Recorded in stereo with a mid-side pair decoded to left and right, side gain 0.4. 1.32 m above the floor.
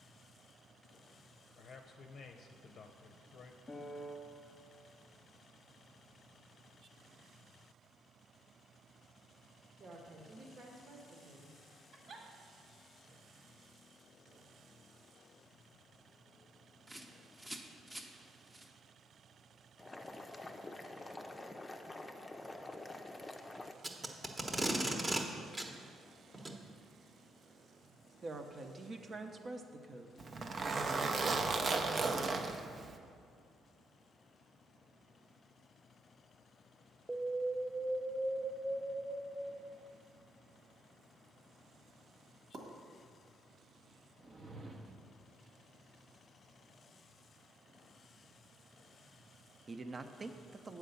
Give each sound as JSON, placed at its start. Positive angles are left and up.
{"t": 1.6, "sound": "a man speaking", "azimuth_deg": 65, "distance_m": 0.6}
{"t": 3.7, "sound": "a piano", "azimuth_deg": 30, "distance_m": 0.9}
{"t": 9.8, "sound": "a woman speaking", "azimuth_deg": -55, "distance_m": 1.2}
{"t": 11.9, "sound": "a giggle", "azimuth_deg": -50, "distance_m": 1.3}
{"t": 16.9, "sound": "a bird", "azimuth_deg": -10, "distance_m": 0.9}
{"t": 19.8, "sound": "boiling", "azimuth_deg": 25, "distance_m": 0.6}
{"t": 23.8, "sound": "tape being pulled", "azimuth_deg": -20, "distance_m": 1.0}
{"t": 28.2, "sound": "a woman speaking", "azimuth_deg": -45, "distance_m": 0.9}
{"t": 30.2, "sound": "a zipper", "azimuth_deg": -45, "distance_m": 0.7}
{"t": 37.1, "sound": "an alarm", "azimuth_deg": 0, "distance_m": 0.7}
{"t": 42.5, "sound": "a pop", "azimuth_deg": -65, "distance_m": 1.6}
{"t": 44.2, "sound": "a whoosh", "azimuth_deg": -35, "distance_m": 0.7}
{"t": 49.7, "sound": "a man speaking", "azimuth_deg": -30, "distance_m": 0.6}